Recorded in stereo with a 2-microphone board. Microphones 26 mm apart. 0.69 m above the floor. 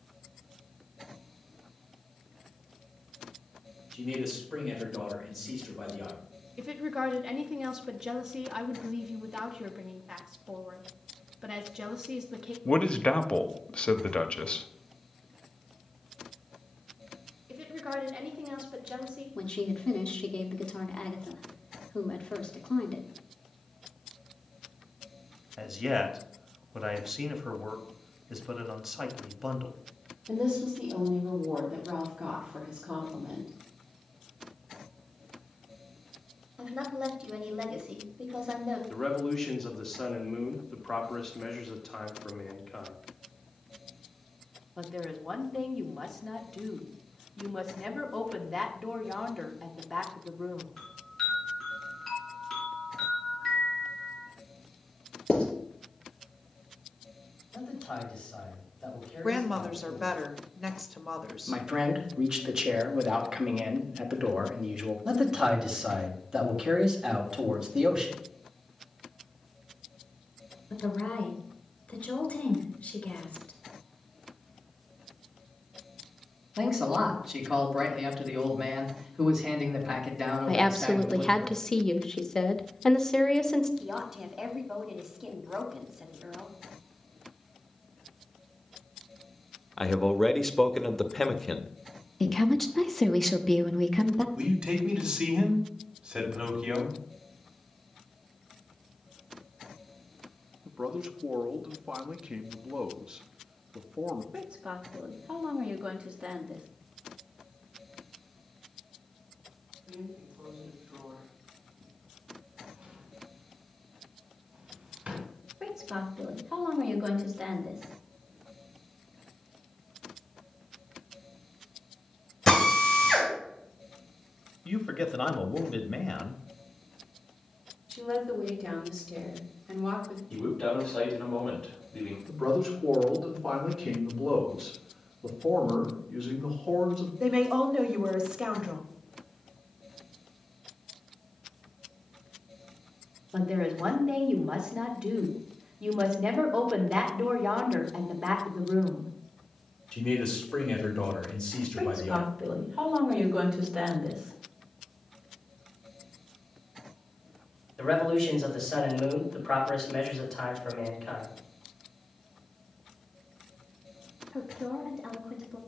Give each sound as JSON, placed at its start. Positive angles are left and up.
{"t": 3.9, "sound": "a man speaking", "side_deg": -10, "distance_m": 2.5}
{"t": 6.6, "sound": "a woman speaking", "side_deg": -25, "distance_m": 0.8}
{"t": 12.7, "sound": "a man speaking", "side_deg": 45, "distance_m": 0.6}
{"t": 17.5, "sound": "a woman speaking", "side_deg": -60, "distance_m": 1.6}
{"t": 19.4, "sound": "a woman speaking", "side_deg": 40, "distance_m": 1.1}
{"t": 25.6, "sound": "a man speaking", "side_deg": -15, "distance_m": 0.9}
{"t": 30.3, "sound": "a woman speaking", "side_deg": -40, "distance_m": 1.5}
{"t": 36.6, "sound": "a woman speaking", "side_deg": -40, "distance_m": 1.2}
{"t": 38.9, "sound": "a man speaking", "side_deg": 10, "distance_m": 1.0}
{"t": 44.8, "sound": "a woman speaking", "side_deg": 0, "distance_m": 1.2}
{"t": 50.8, "sound": "a chime", "side_deg": 10, "distance_m": 3.5}
{"t": 55.3, "sound": "writing", "side_deg": 30, "distance_m": 3.0}
{"t": 57.5, "sound": "a man speaking", "side_deg": 30, "distance_m": 4.0}
{"t": 59.2, "sound": "a woman speaking", "side_deg": -5, "distance_m": 0.7}
{"t": 61.5, "sound": "a man speaking", "side_deg": -30, "distance_m": 1.3}
{"t": 65.0, "sound": "a man speaking", "side_deg": -30, "distance_m": 1.5}
{"t": 70.7, "sound": "a woman speaking", "side_deg": 70, "distance_m": 2.0}
{"t": 76.6, "sound": "a man speaking", "side_deg": -20, "distance_m": 1.9}
{"t": 80.5, "sound": "a woman speaking", "side_deg": 20, "distance_m": 0.6}
{"t": 83.8, "sound": "a woman speaking", "side_deg": -25, "distance_m": 1.0}
{"t": 89.8, "sound": "a man speaking", "side_deg": 10, "distance_m": 0.5}
{"t": 92.2, "sound": "a woman speaking", "side_deg": 5, "distance_m": 0.6}
{"t": 94.3, "sound": "a man speaking", "side_deg": -50, "distance_m": 1.6}
{"t": 100.7, "sound": "a man speaking", "side_deg": -35, "distance_m": 0.6}
{"t": 104.3, "sound": "a woman speaking", "side_deg": -45, "distance_m": 1.0}
{"t": 109.9, "sound": "a drawer", "side_deg": -65, "distance_m": 2.5}
{"t": 115.6, "sound": "a woman speaking", "side_deg": -25, "distance_m": 1.5}
{"t": 122.5, "sound": "a drill", "side_deg": 15, "distance_m": 2.5}
{"t": 124.7, "sound": "a man speaking", "side_deg": 25, "distance_m": 0.6}
{"t": 127.9, "sound": "a woman speaking", "side_deg": -15, "distance_m": 3.0}
{"t": 130.3, "sound": "a man speaking", "side_deg": 15, "distance_m": 3.5}
{"t": 132.3, "sound": "a man speaking", "side_deg": -10, "distance_m": 3.5}
{"t": 137.2, "sound": "a woman speaking", "side_deg": -40, "distance_m": 1.1}
{"t": 143.3, "sound": "a woman speaking", "side_deg": -50, "distance_m": 1.4}
{"t": 149.9, "sound": "a man speaking", "side_deg": 35, "distance_m": 2.5}
{"t": 151.8, "sound": "a woman speaking", "side_deg": -25, "distance_m": 2.5}
{"t": 157.8, "sound": "a man speaking", "side_deg": 5, "distance_m": 3.5}
{"t": 164.3, "sound": "a woman speaking", "side_deg": -30, "distance_m": 1.1}